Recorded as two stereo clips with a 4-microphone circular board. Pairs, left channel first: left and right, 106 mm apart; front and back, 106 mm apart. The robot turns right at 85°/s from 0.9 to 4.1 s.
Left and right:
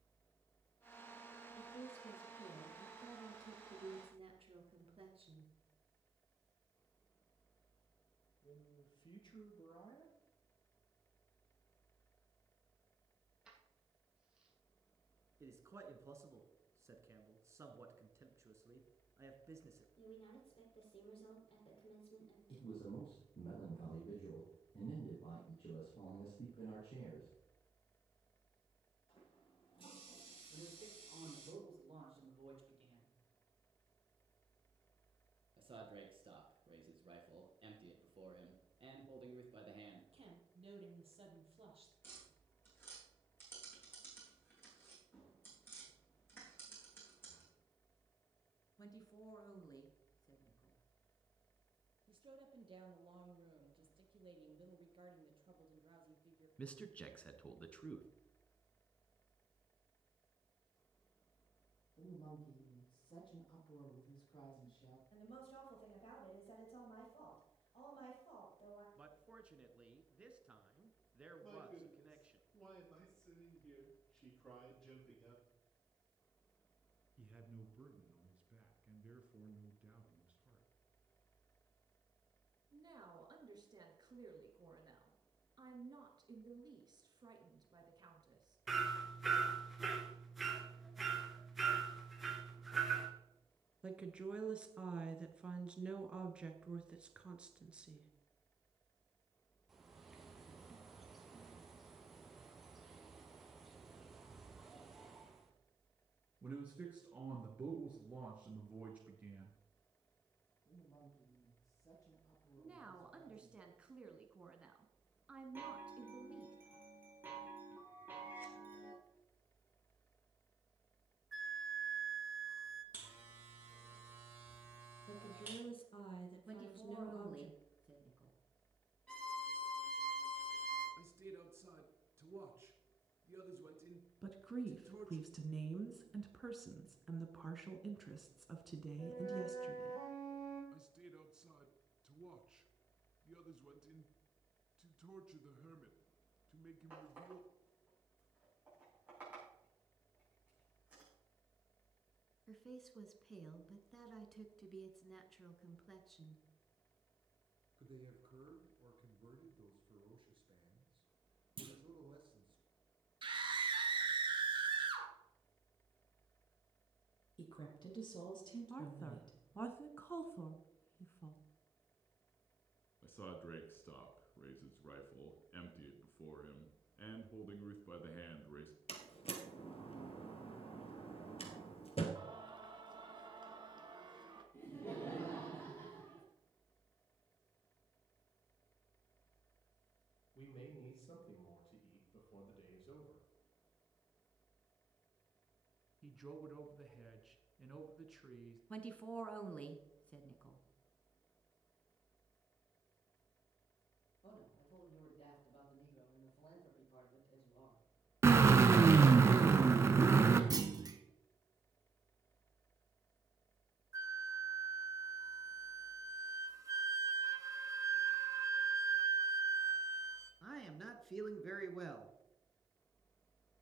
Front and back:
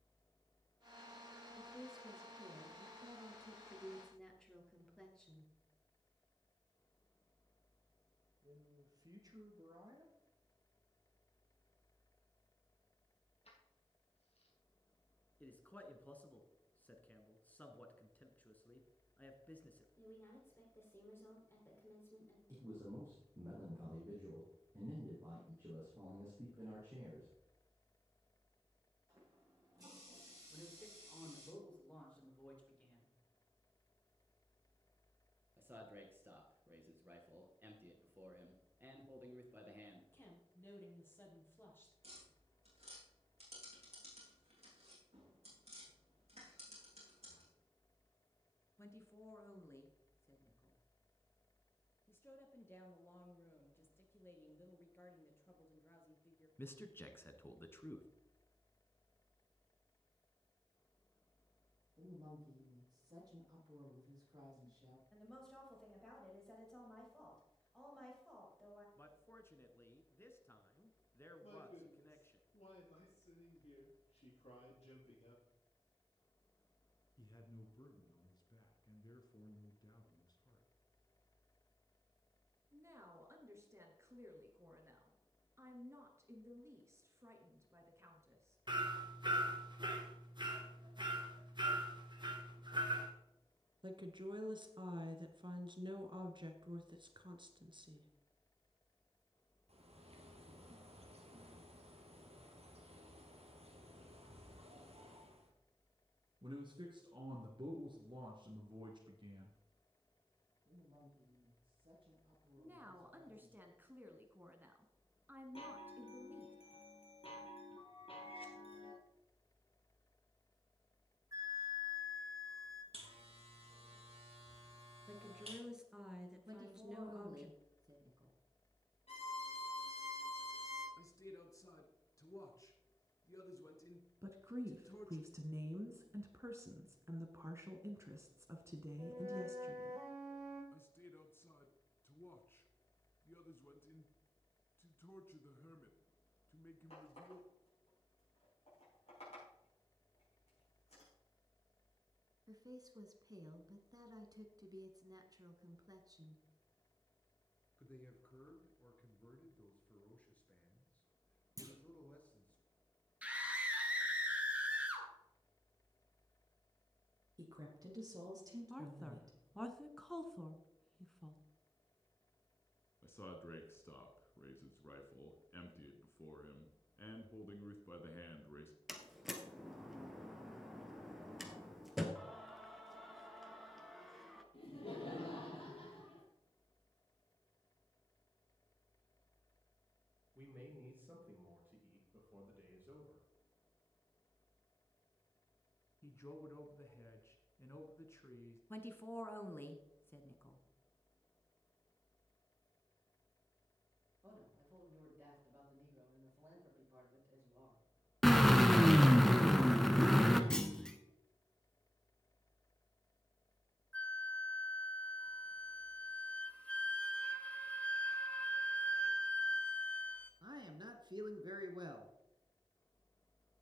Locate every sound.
1.6 s a woman speaking: 60° left, 2.5 m; by 5.5 s 85° right, 2.5 m
8.4 s a man speaking: 130° left, 2.5 m
13.4 s keys jangling: 10° right, 3 m
15.4 s a man speaking: 60° right, 1.6 m
20.0 s a woman speaking: 70° left, 4.5 m
22.5 s a man speaking: 115° left, 4 m
29.1 s a running tap: 125° left, 7 m
30.5 s a man speaking: 75° right, 5 m
35.6 s a man speaking: 115° right, 2.5 m
40.1 s a woman speaking: 70° right, 4 m
42.0 s tapping: 160° left, 5.5 m
48.8 s a woman speaking: 55° left, 1.6 m
52.1 s a woman speaking: 65° right, 2.5 m
56.6 s a man speaking: 30° left, 1.1 m
62.0 s a woman speaking: 130° left, 7 m
65.1 s a woman speaking: 85° left, 5.5 m
69.0 s a man speaking: 25° right, 1.1 m
71.4 s a man speaking: 5° left, 5.5 m
77.2 s a man speaking: 20° right, 2.0 m
82.7 s a woman speaking: 125° right, 2.5 m
88.7 s hammering: straight behind, 1.8 m
93.8 s a woman speaking: 165° right, 1.5 m
99.7 s a bird: 175° right, 1.7 m
106.4 s a man speaking: 160° right, 1.9 m
110.7 s a woman speaking: 145° left, 7 m
112.6 s a woman speaking: 150° right, 1.2 m
115.5 s a chime: 20° right, 2.5 m
121.3 s a flute: straight behind, 1.3 m
122.9 s a buzzer: 165° right, 3 m
125.1 s a woman speaking: 95° left, 2 m
126.5 s a woman speaking: 160° right, 1.7 m
129.1 s a violin: 10° left, 3.5 m
131.0 s a man speaking: 40° right, 1.7 m
134.2 s a woman speaking: 175° right, 1.3 m
139.0 s a flute: 135° left, 7.5 m
140.7 s a man speaking: 20° right, 1.1 m
146.9 s a running tap: 15° right, 6 m
152.5 s a woman speaking: 175° left, 1.4 m
157.8 s a man speaking: 75° right, 2.5 m
161.6 s a clunk: 125° right, 1.4 m
163.2 s a scream: 105° right, 2.5 m
167.4 s a woman speaking: 130° left, 3 m
168.7 s a woman speaking: 80° left, 1.1 m
173.0 s a man speaking: 40° left, 1.3 m
178.9 s a door slam: 90° left, 1.8 m
182.2 s singing: 90° right, 1.6 m
184.5 s laughter: 25° left, 4 m
190.3 s a man speaking: 110° left, 4.5 m
196.0 s a man speaking: 5° right, 1.6 m
198.7 s a woman speaking: 30° left, 1.2 m
204.2 s a man speaking: 115° left, 7 m
208.2 s a drill: 90° right, 1.0 m
210.5 s a clunk: 80° right, 1.2 m
213.9 s a flute: 65° right, 1.0 m
220.4 s a man speaking: 175° left, 1.4 m